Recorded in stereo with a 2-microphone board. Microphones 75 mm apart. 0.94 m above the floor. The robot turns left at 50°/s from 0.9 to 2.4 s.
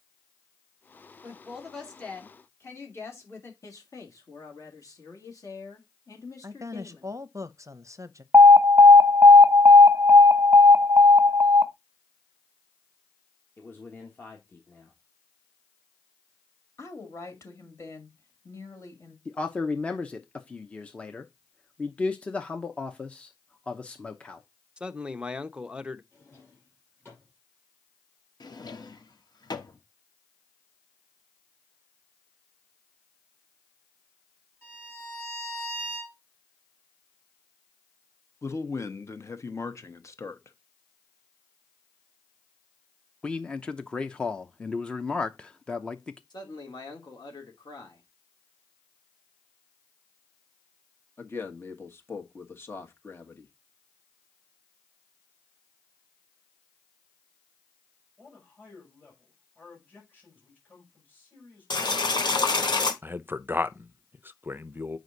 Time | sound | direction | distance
1.2 | a woman speaking | 160° right | 2.5 m
3.6 | a man speaking | 50° left (ahead or behind) | 2 m
6.4 | a woman speaking | 45° right (ahead or behind) | 0.6 m
8.3 | an alarm | 35° right (ahead or behind) | 1.0 m
13.6 | a man speaking | 30° left (ahead or behind) | 1.5 m
16.8 | a woman speaking | 40° left (ahead or behind) | 2.5 m
19.2 | a man speaking | 15° left (ahead or behind) | 0.8 m
24.8 | a man speaking | 15° right (ahead or behind) | 0.7 m
26.1 | a drawer | 35° left (ahead or behind) | 6 m
28.4 | a drawer | 60° left (ahead or behind) | 1.0 m
34.6 | a violin | 35° left (ahead or behind) | 6.5 m
38.4 | a man speaking | 40° left (ahead or behind) | 1.0 m
43.2 | a man speaking | 15° left (ahead or behind) | 0.6 m
46.3 | a man speaking | 75° left (ahead or behind) | 2.5 m
51.2 | a man speaking | 30° left (ahead or behind) | 1.4 m
58.2 | a man speaking | 30° left (ahead or behind) | 6 m
61.7 | boiling | 75° left (ahead or behind) | 1.5 m
63.0 | a man speaking | 30° right (ahead or behind) | 0.6 m